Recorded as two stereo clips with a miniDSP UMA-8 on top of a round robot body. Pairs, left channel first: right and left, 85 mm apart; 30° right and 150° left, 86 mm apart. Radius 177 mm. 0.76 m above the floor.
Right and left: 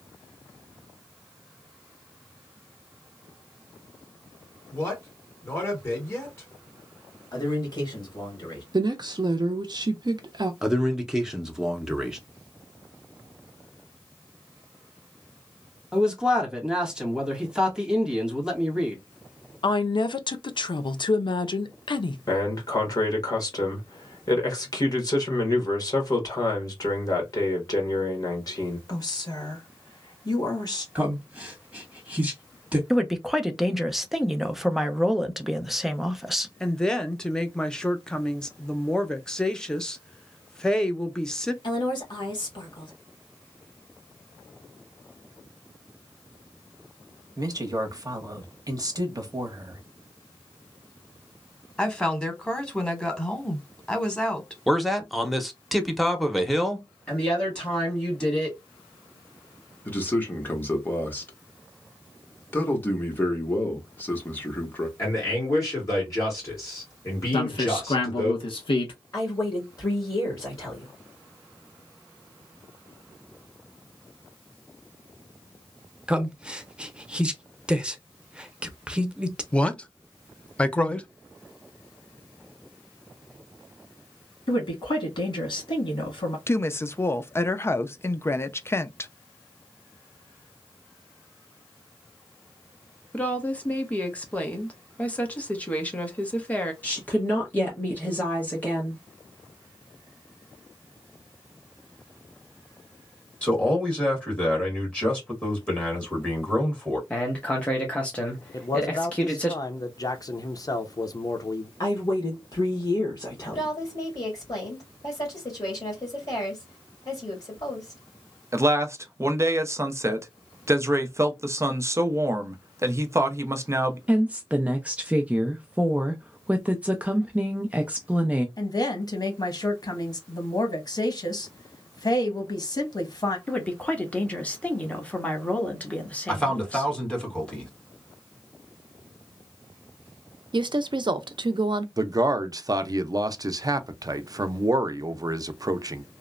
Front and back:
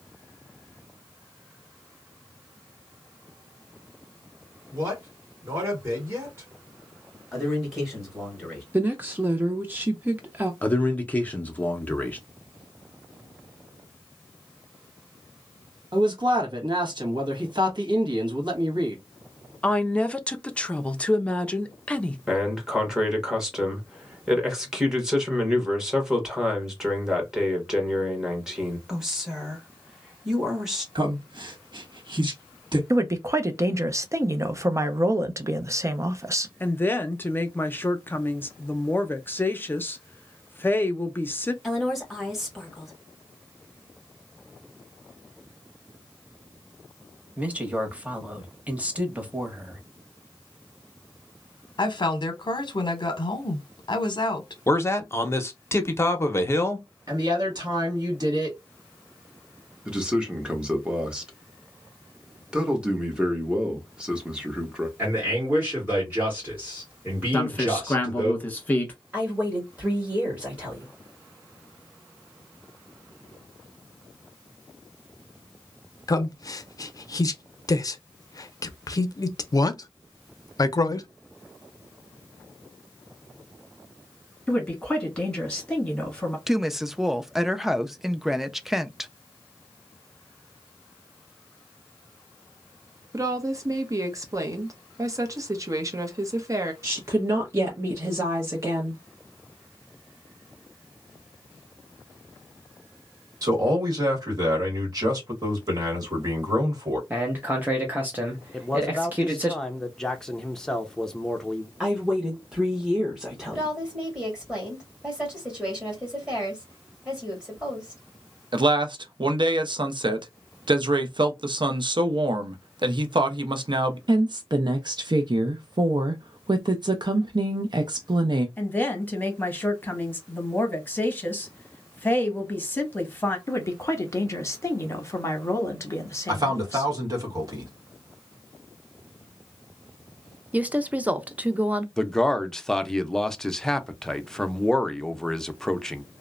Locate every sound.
4.7 s a man speaking: 150° right, 1.8 m
7.3 s a man speaking: 120° right, 1.7 m
8.7 s a woman speaking: 90° left, 0.6 m
10.6 s a man speaking: 15° left, 0.7 m
15.9 s a man speaking: 170° left, 1.4 m
19.6 s a woman speaking: 105° right, 0.5 m
22.3 s a man speaking: 130° right, 1.3 m
28.9 s a woman speaking: 125° right, 1.4 m
30.9 s a man speaking: 165° left, 1.4 m
32.9 s a woman speaking: 175° left, 0.7 m
36.6 s a woman speaking: 20° right, 0.7 m
41.6 s a woman speaking: 120° right, 1.7 m
47.4 s a woman speaking: 85° left, 1.0 m
51.8 s a woman speaking: 5° right, 0.8 m
54.7 s a man speaking: straight ahead, 0.8 m
57.1 s a woman speaking: 165° right, 1.8 m
59.9 s a man speaking: 140° right, 1.2 m
65.0 s a man speaking: 145° right, 1.7 m
67.3 s a man speaking: 100° right, 1.3 m
69.1 s a woman speaking: 140° right, 1.8 m
76.1 s a man speaking: 10° left, 0.6 m
79.5 s a man speaking: 20° right, 0.6 m
84.5 s a woman speaking: 110° right, 1.6 m
86.5 s a woman speaking: 125° right, 0.5 m
93.1 s a woman speaking: 165° right, 0.9 m
96.8 s a woman speaking: 160° right, 1.0 m
103.4 s a man speaking: 165° right, 1.5 m
107.1 s a man speaking: 160° right, 1.0 m
108.5 s a man speaking: 110° right, 0.7 m
111.8 s a woman speaking: 130° right, 1.1 m
113.5 s a woman speaking: 130° right, 1.9 m
118.5 s a man speaking: 145° left, 0.6 m
124.1 s a woman speaking: 160° left, 0.6 m
128.6 s a woman speaking: 90° right, 1.1 m
133.5 s a woman speaking: 30° right, 1.1 m
136.3 s a man speaking: 170° right, 1.3 m
140.5 s a woman speaking: 80° left, 0.5 m
142.0 s a man speaking: 55° left, 0.5 m